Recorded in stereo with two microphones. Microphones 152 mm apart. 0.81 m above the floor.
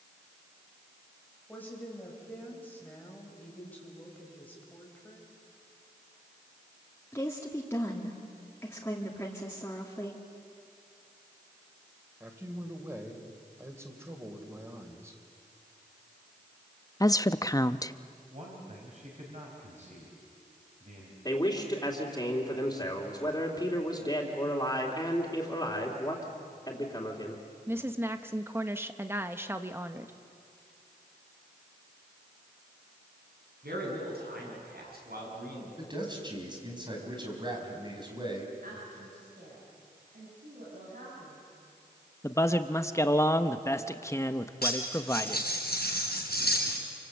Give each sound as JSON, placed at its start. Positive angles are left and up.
{"t": 1.5, "sound": "a woman speaking", "side_deg": 10, "distance_m": 5.5}
{"t": 7.1, "sound": "a woman speaking", "side_deg": 15, "distance_m": 2.0}
{"t": 12.2, "sound": "a man speaking", "side_deg": -15, "distance_m": 3.0}
{"t": 17.0, "sound": "a woman speaking", "side_deg": 20, "distance_m": 0.7}
{"t": 18.3, "sound": "a man speaking", "side_deg": -45, "distance_m": 4.5}
{"t": 21.2, "sound": "a man speaking", "side_deg": 25, "distance_m": 3.0}
{"t": 27.7, "sound": "a woman speaking", "side_deg": -15, "distance_m": 0.9}
{"t": 33.6, "sound": "a man speaking", "side_deg": -75, "distance_m": 8.5}
{"t": 35.8, "sound": "a man speaking", "side_deg": -30, "distance_m": 4.5}
{"t": 38.6, "sound": "a woman speaking", "side_deg": -60, "distance_m": 6.5}
{"t": 42.2, "sound": "a man speaking", "side_deg": 20, "distance_m": 0.9}
{"t": 44.6, "sound": "cutlery clinking", "side_deg": 80, "distance_m": 5.0}